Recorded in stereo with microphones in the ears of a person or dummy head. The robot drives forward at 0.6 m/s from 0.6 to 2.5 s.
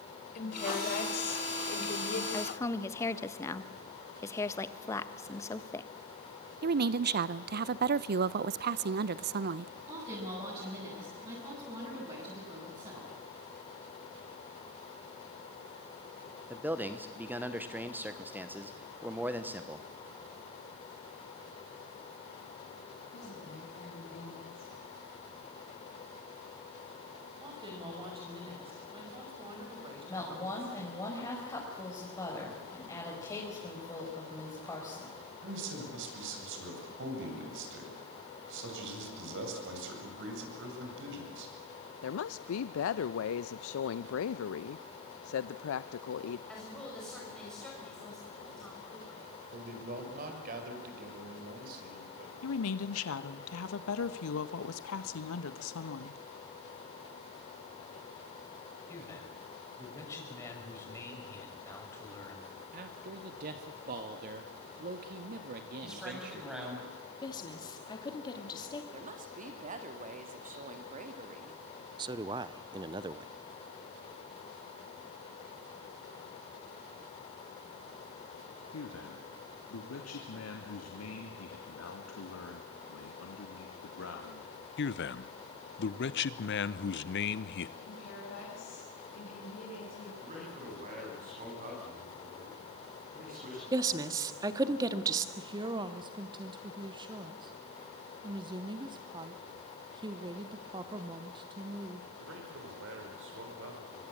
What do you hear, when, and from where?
0.3 s a woman speaking: 50° left (ahead or behind), 4.5 m; by 2.2 s 60° left (ahead or behind), 4 m
2.3 s a woman speaking: 15° left (ahead or behind), 1.5 m
6.6 s a woman speaking: 50° right (ahead or behind), 0.6 m
9.9 s a woman speaking: 30° right (ahead or behind), 8 m
16.5 s a man speaking: 10° right (ahead or behind), 1.0 m
23.1 s a woman speaking: 60° left (ahead or behind), 9 m
27.4 s a woman speaking: 25° right (ahead or behind), 6 m
30.1 s a woman speaking: 20° left (ahead or behind), 5 m
35.4 s a man speaking: 70° right (ahead or behind), 8 m
42.0 s a woman speaking: 70° left (ahead or behind), 0.6 m
46.5 s a woman speaking: 5° left (ahead or behind), 7.5 m
49.5 s a man speaking: 50° right (ahead or behind), 5.5 m
52.4 s a woman speaking: 80° left, 1.1 m
58.9 s a man speaking: 15° left (ahead or behind), 6.5 m
62.7 s a man speaking: 50° right (ahead or behind), 1.5 m
65.8 s a man speaking: 10° right (ahead or behind), 8 m
67.2 s a woman speaking: 25° left (ahead or behind), 2.5 m
68.9 s a woman speaking: 35° right (ahead or behind), 2.5 m
72.0 s a man speaking: 20° right (ahead or behind), 0.6 m
78.7 s a man speaking: 70° left (ahead or behind), 2.5 m
84.8 s a man speaking: 45° left (ahead or behind), 0.8 m
87.8 s a woman speaking: 55° left (ahead or behind), 7.5 m
90.2 s a man speaking: 40° right (ahead or behind), 9 m
93.7 s a woman speaking: 20° right (ahead or behind), 1.6 m
95.4 s a woman speaking: 20° right (ahead or behind), 0.9 m
102.2 s a man speaking: 75° right (ahead or behind), 4.5 m